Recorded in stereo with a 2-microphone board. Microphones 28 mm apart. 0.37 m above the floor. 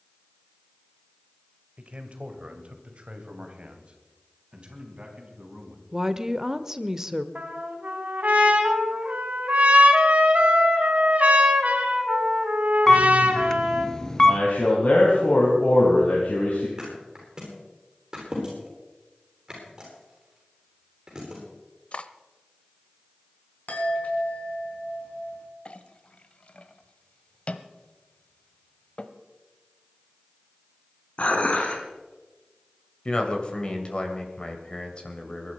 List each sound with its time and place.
1.8 s a man speaking: 45° right (ahead or behind), 2 m; by 5.8 s 35° right (ahead or behind), 4.5 m
5.9 s a woman speaking: 15° right (ahead or behind), 0.9 m
7.3 s a trumpet: 55° right (ahead or behind), 2.5 m
12.9 s a camera shutter: 20° left (ahead or behind), 0.9 m
14.2 s a man speaking: 65° left (ahead or behind), 3.5 m
16.8 s a thud: 20° right (ahead or behind), 8.5 m
21.9 s cutlery clinking: 45° left (ahead or behind), 0.7 m
23.7 s a chime: 75° left (ahead or behind), 4 m
25.6 s a clink: 45° left (ahead or behind), 0.9 m
31.2 s dishes clattering: 45° left (ahead or behind), 2.5 m
33.0 s a man speaking: 40° left (ahead or behind), 2 m